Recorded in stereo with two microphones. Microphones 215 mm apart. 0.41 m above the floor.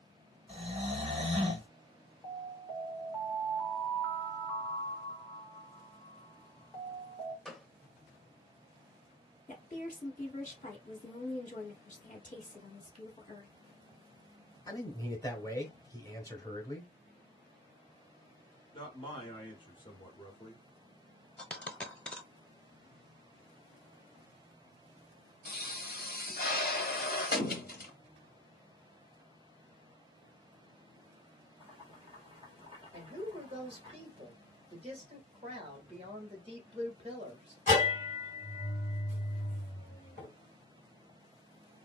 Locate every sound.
0.5 s snoring: 30° right (ahead or behind), 0.9 m
2.2 s an alarm: 5° left (ahead or behind), 2 m
7.5 s a gunshot: centre (ahead or behind), 0.6 m
9.5 s a woman speaking: 35° left (ahead or behind), 1.4 m
14.7 s a man speaking: 15° left (ahead or behind), 1.0 m
18.7 s a man speaking: 20° left (ahead or behind), 1.3 m
21.4 s a dropped coin: 5° left (ahead or behind), 0.6 m
25.4 s a pop: 45° left (ahead or behind), 0.7 m
31.6 s boiling: 25° right (ahead or behind), 1.4 m
32.9 s a woman speaking: 30° right (ahead or behind), 1.5 m
37.7 s a bell: 35° left (ahead or behind), 1.6 m